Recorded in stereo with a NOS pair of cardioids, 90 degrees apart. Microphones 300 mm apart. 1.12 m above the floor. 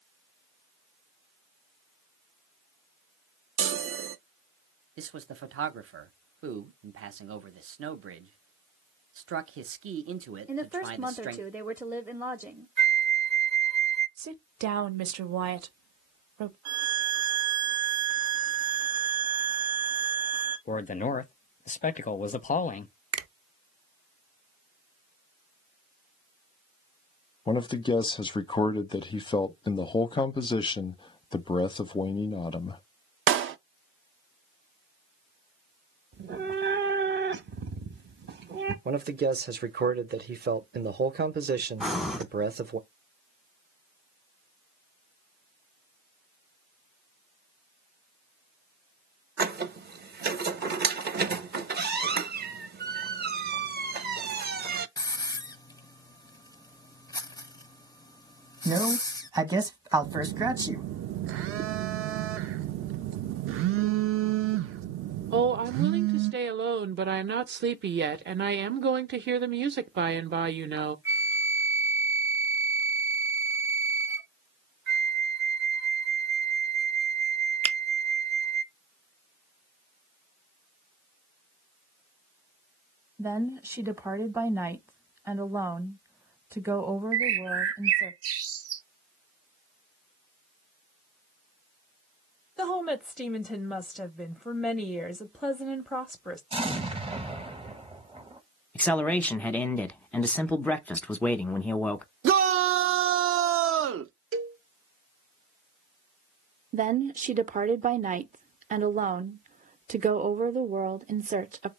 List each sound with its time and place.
3.6 s a chime: 50° right, 0.6 m
5.0 s a man speaking: 45° right, 0.8 m
10.5 s a woman speaking: 5° right, 0.6 m
12.8 s a flute: 25° right, 0.7 m
14.2 s a woman speaking: 65° right, 0.8 m
16.6 s a violin: 70° right, 0.9 m
20.7 s a man speaking: 25° left, 0.5 m
23.1 s a finger snap: 55° right, 0.6 m
27.5 s a man speaking: 15° left, 0.5 m
33.3 s a clap: 45° right, 0.5 m
36.1 s a cat meowing: 35° right, 0.8 m
38.9 s a man speaking: 35° right, 0.7 m
41.8 s breathing: straight ahead, 0.7 m
49.4 s a squeak: 35° right, 0.8 m
55.0 s a hiss: 15° left, 0.5 m
58.6 s a man speaking: 15° right, 0.9 m
60.0 s a phone buzzing: 45° right, 0.6 m
65.3 s a woman speaking: 35° right, 0.7 m
71.0 s a flute: 10° right, 0.7 m
74.9 s a flute: 35° right, 0.5 m
77.6 s a finger snap: 20° right, 0.5 m
83.2 s a woman speaking: 10° right, 0.8 m
87.1 s a bird: 55° right, 0.7 m
92.6 s a woman speaking: straight ahead, 0.6 m
96.5 s an explosion: 20° right, 0.9 m
98.8 s a man speaking: 5° left, 0.7 m
102.2 s a shout: 45° right, 0.5 m
104.3 s a cowbell: 45° right, 0.5 m
106.7 s a woman speaking: 30° right, 0.6 m